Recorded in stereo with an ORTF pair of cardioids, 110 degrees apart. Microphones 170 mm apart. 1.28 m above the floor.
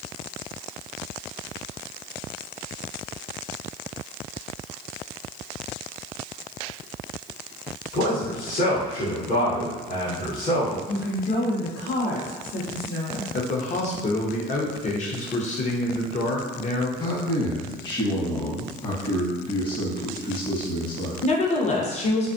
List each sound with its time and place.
7.9 s a man speaking: 50° left, 1.0 m
10.9 s a woman speaking: 60° left, 0.8 m
13.3 s a man speaking: 45° left, 0.8 m
17.0 s a man speaking: 30° left, 1.0 m
21.2 s a woman speaking: 40° left, 0.8 m